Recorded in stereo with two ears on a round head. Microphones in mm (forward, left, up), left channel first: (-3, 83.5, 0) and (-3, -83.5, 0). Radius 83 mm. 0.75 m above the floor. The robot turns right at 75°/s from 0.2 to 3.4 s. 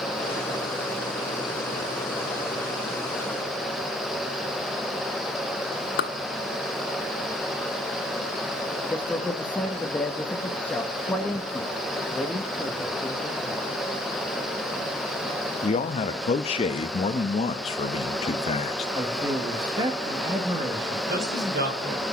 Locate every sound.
6.0 s a clap: 65° left (ahead or behind), 1.3 m
8.9 s a man speaking: 5° left (ahead or behind), 0.9 m
15.6 s a man speaking: 30° left (ahead or behind), 0.5 m
18.9 s a man speaking: 25° right (ahead or behind), 1.0 m
21.1 s a man speaking: 60° right (ahead or behind), 3.5 m